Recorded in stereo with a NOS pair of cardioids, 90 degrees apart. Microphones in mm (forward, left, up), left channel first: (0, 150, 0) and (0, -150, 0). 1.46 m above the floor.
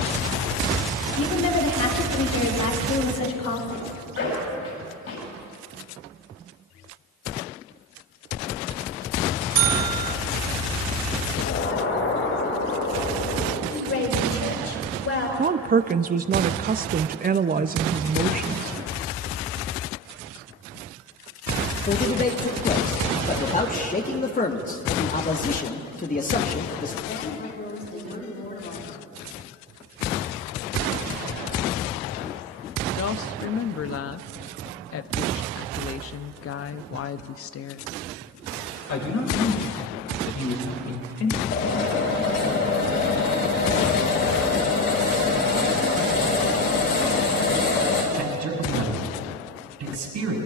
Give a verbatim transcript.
Do you remember the hatchet we carried last year with such conflict? Ron Perkins was not accustomed to analyzing his emotions. For the debate took place, but without shaking the firmness of the opposition to the assumption of this. Just remember, lad, at which calculation Guy widely stared. I do not know that he was looking anything. Experience.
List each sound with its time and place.
1.2 s a woman speaking: 60° left, 3.5 m
3.7 s a zipper: 55° left, 7.5 m
9.6 s a buzzer: 60° right, 1.0 m
11.3 s an explosion: 55° left, 7 m
13.7 s a woman speaking: 45° left, 5.5 m
15.4 s a woman speaking: 30° right, 0.5 m
21.9 s a man speaking: 25° left, 1.5 m
27.1 s a woman speaking: 50° left, 5 m
33.0 s a woman speaking: 50° left, 0.7 m
38.9 s a man speaking: 60° left, 2 m
41.5 s a drill: 60° left, 5 m
48.1 s a man speaking: 65° right, 5 m